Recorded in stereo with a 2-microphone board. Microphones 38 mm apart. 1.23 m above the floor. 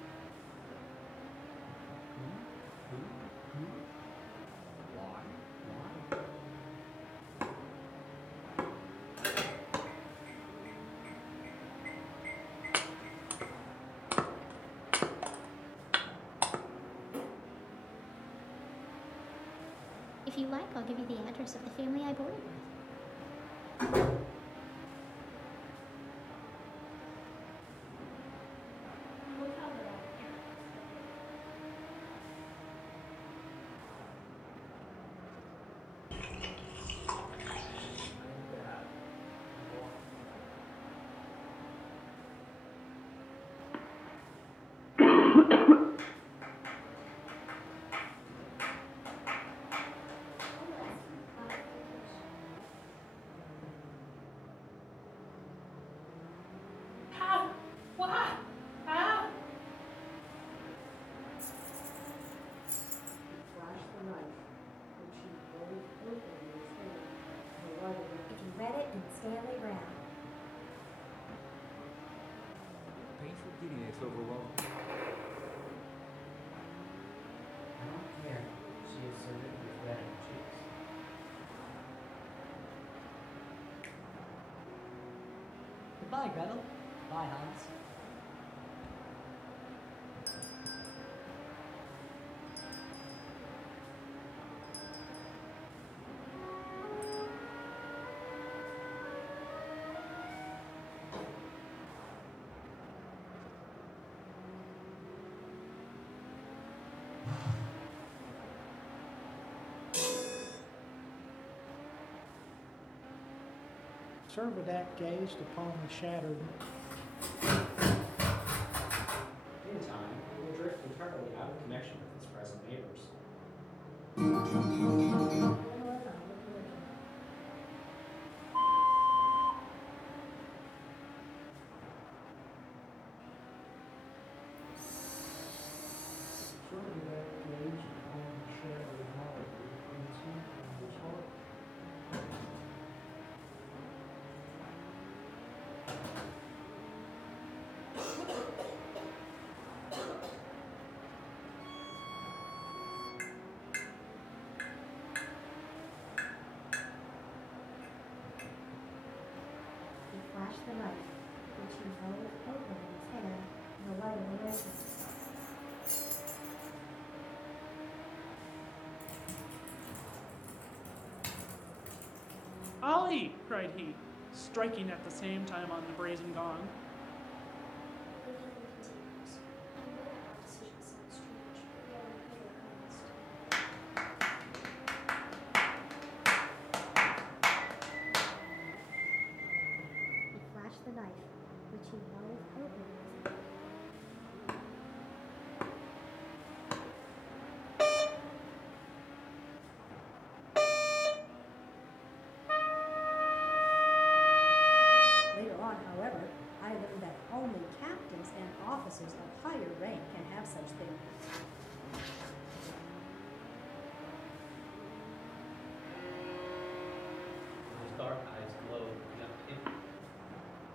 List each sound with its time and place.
2.1 s a man speaking: 25° right (ahead or behind), 0.8 m
6.1 s chopping: 65° right (ahead or behind), 1.0 m
9.2 s an alarm: 45° left (ahead or behind), 1.8 m
12.7 s chopping: 45° right (ahead or behind), 0.5 m
16.7 s a drawer: 45° right (ahead or behind), 1.7 m
20.3 s a woman speaking: 15° right (ahead or behind), 0.6 m
23.8 s a door slam: 60° left (ahead or behind), 4.5 m
29.3 s a woman speaking: 65° left (ahead or behind), 3.5 m
36.1 s chewing: 45° left (ahead or behind), 1.1 m
38.2 s a man speaking: 55° left (ahead or behind), 4 m
43.7 s a cough: 25° left (ahead or behind), 0.5 m
46.0 s a clap: 80° left, 4 m
50.6 s a woman speaking: 45° left (ahead or behind), 4 m
57.1 s a scream: 40° right (ahead or behind), 3 m
61.4 s keys jangling: 65° right (ahead or behind), 0.8 m
63.3 s a woman speaking: 70° right (ahead or behind), 1.5 m
68.3 s a woman speaking: 50° left (ahead or behind), 1.3 m
73.1 s a man speaking: 5° right (ahead or behind), 0.7 m
74.6 s a gunshot: 65° right (ahead or behind), 0.6 m
77.8 s a man speaking: 85° left, 4 m
83.8 s a finger snap: 55° left (ahead or behind), 0.9 m
86.0 s a man speaking: 15° right (ahead or behind), 0.9 m
88.8 s a cupboard door: 15° left (ahead or behind), 1.0 m
90.3 s a doorbell: 65° left (ahead or behind), 0.7 m
96.3 s a flute: 30° left (ahead or behind), 1.4 m
100.9 s a drawer: 70° left (ahead or behind), 4 m
102.5 s a cupboard door: 60° right (ahead or behind), 3 m
107.2 s a phone buzzing: 25° right (ahead or behind), 1.1 m
109.9 s a chime: 40° right (ahead or behind), 1.2 m
114.3 s a man speaking: 10° left (ahead or behind), 0.5 m
116.6 s tearing paper: 55° left (ahead or behind), 4 m
119.6 s a man speaking: 25° left (ahead or behind), 2.5 m
124.2 s a guitar: centre (ahead or behind), 2.5 m
125.6 s a woman speaking: 55° left (ahead or behind), 4 m
128.5 s a flute: 85° right, 1.0 m
134.6 s a hiss: 40° left (ahead or behind), 1.0 m
136.6 s a man speaking: 70° left (ahead or behind), 2.5 m
142.1 s a clunk: 70° left (ahead or behind), 4.5 m
147.9 s a cough: 70° right (ahead or behind), 2 m
151.6 s a violin: 50° left (ahead or behind), 1.7 m
153.2 s tapping: 40° left (ahead or behind), 1.7 m
160.1 s a woman speaking: 40° left (ahead or behind), 1.9 m
164.5 s keys jangling: 30° left (ahead or behind), 1.7 m
169.0 s typing on a keyboard: 50° left (ahead or behind), 1.9 m
172.8 s a woman speaking: centre (ahead or behind), 0.5 m
178.1 s a woman speaking: centre (ahead or behind), 3 m
183.5 s a clap: centre (ahead or behind), 0.8 m
187.6 s a bird: 75° right (ahead or behind), 1.7 m
190.3 s a woman speaking: 30° right (ahead or behind), 0.5 m
193.2 s chopping: 60° left (ahead or behind), 0.7 m
197.8 s a doorbell: 10° right (ahead or behind), 0.6 m
202.5 s a trumpet: 40° left (ahead or behind), 0.9 m
205.3 s a woman speaking: 80° left, 0.9 m
211.1 s scissors: 10° left (ahead or behind), 2.5 m
215.8 s a violin: 65° left (ahead or behind), 4.5 m
217.7 s a man speaking: 50° right (ahead or behind), 2.5 m
219.7 s a cough: 70° right (ahead or behind), 1.0 m